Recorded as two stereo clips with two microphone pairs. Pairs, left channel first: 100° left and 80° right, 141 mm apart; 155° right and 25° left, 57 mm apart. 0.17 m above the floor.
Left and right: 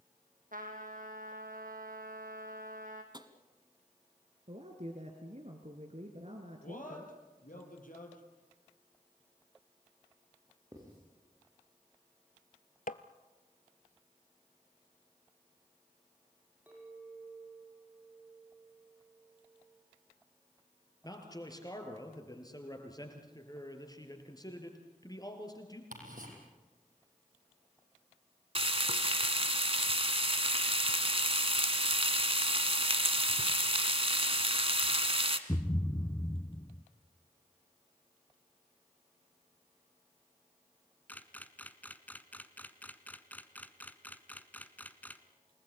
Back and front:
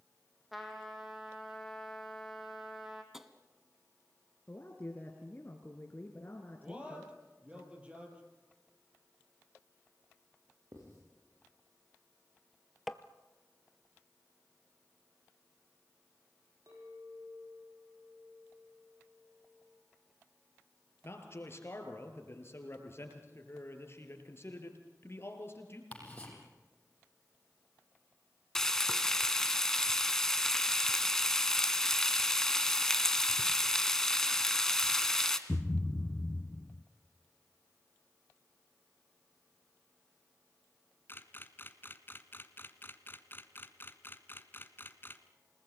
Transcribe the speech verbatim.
Well, I'll do that for you, Uncle Wiggily, but I'll not take what? it. What? Yelled the judge. Mountjoy Scarborough had been so represented to her that she had considered it to be almost a duty.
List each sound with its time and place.
0.5 s a trumpet: 70° right, 2 m
3.1 s tapping: 60° right, 1.4 m
4.5 s a man speaking: 105° right, 2.5 m
6.6 s a man speaking: 90° left, 4.5 m
10.7 s writing: 15° right, 8 m
12.9 s tapping: 110° left, 0.9 m
16.7 s a clink: 5° right, 6.5 m
21.0 s a man speaking: 160° left, 4 m
25.9 s ticking: 90° right, 6 m
28.6 s frying: 85° right, 1.4 m
35.5 s a thud: 165° left, 0.8 m
41.1 s a camera shutter: 175° left, 1.2 m